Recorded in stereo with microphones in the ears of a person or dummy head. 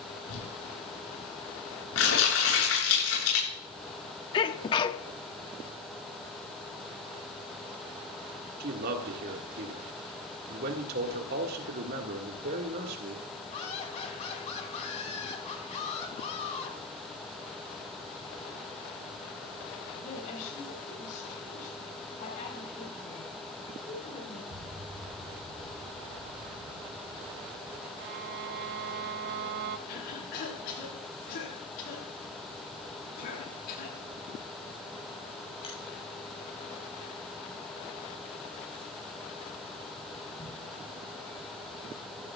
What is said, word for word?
She loved to hear Peter, and when he told her all she could remember in the very nursery,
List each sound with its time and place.
0.3 s crumpling: 85° left, 8 m
4.3 s a sneeze: 20° left (ahead or behind), 0.9 m
8.6 s a man speaking: 50° right (ahead or behind), 1.9 m
13.5 s laughter: 35° left (ahead or behind), 4.5 m
19.9 s a woman speaking: 45° left (ahead or behind), 4 m
24.5 s an explosion: 55° right (ahead or behind), 0.9 m
28.0 s a violin: 55° right (ahead or behind), 0.7 m
29.9 s a cough: 55° left (ahead or behind), 9.5 m
35.6 s a finger snap: 30° left (ahead or behind), 6.5 m
40.4 s a thud: 20° left (ahead or behind), 7.5 m